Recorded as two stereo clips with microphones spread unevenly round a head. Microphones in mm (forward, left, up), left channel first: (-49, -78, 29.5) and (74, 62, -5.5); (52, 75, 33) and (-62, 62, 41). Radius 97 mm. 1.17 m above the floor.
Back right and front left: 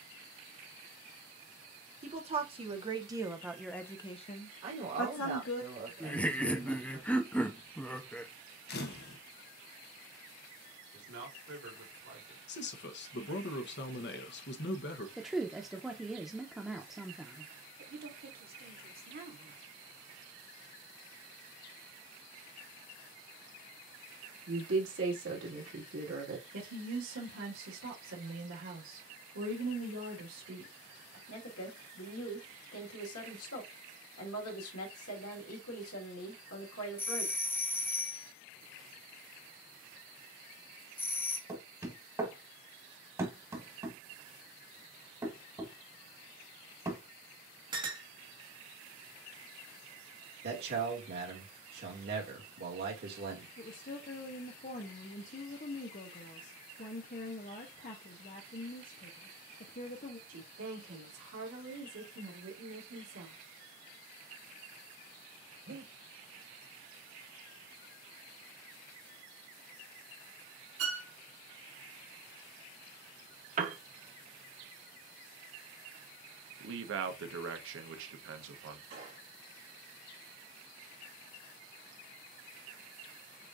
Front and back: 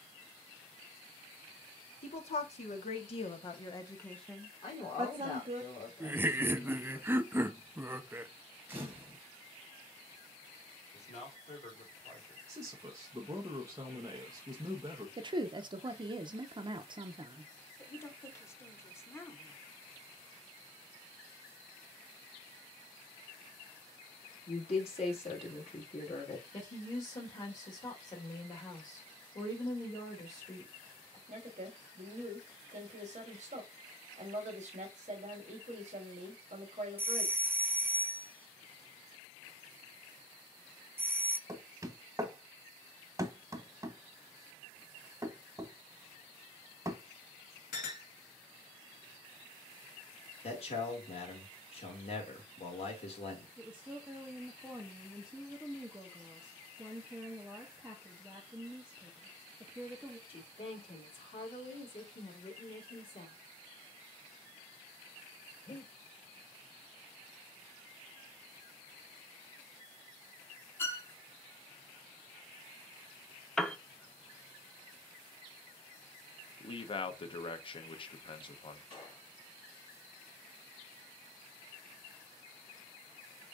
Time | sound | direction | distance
2.0 | a woman speaking | straight ahead | 1.4 m
4.6 | a woman speaking | 50° left | 2 m
6.0 | laughter | 130° left | 0.5 m
8.7 | a camera shutter | 100° right | 0.8 m
10.9 | a man speaking | 25° left | 3.5 m
12.5 | a man speaking | 105° right | 0.9 m
15.2 | a woman speaking | 140° left | 0.5 m
17.8 | a woman speaking | 65° left | 1.3 m
24.5 | a woman speaking | 35° left | 2 m
26.5 | a woman speaking | 55° left | 2 m
31.3 | a woman speaking | 135° right | 1.7 m
37.0 | a doorbell | 140° left | 0.5 m
41.5 | knocking | 125° left | 0.9 m
47.7 | a clink | 20° right | 1.0 m
50.4 | a man speaking | 25° left | 2.0 m
53.6 | a woman speaking | 90° right | 0.7 m
60.3 | a woman speaking | 45° left | 2 m
65.7 | breathing | 50° left | 3 m
70.8 | a violin | 75° left | 1.1 m
73.6 | a piano | 90° left | 0.7 m
76.6 | a man speaking | 45° left | 0.9 m
78.9 | a gunshot | 40° left | 2.5 m